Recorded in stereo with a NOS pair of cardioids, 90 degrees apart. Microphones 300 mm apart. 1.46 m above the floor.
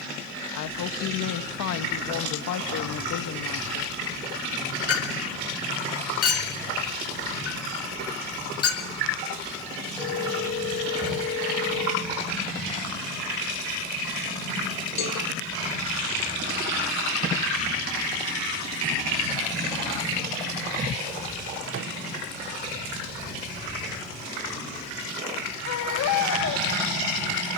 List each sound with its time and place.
0.6 s a woman speaking: 70° left, 1.7 m
4.9 s a clink: 55° left, 3 m
10.0 s a phone ringing: 15° left, 5 m
15.0 s a cowbell: 60° left, 5 m
21.7 s a microwave: 45° right, 1.0 m
25.6 s a baby crying: 60° left, 3 m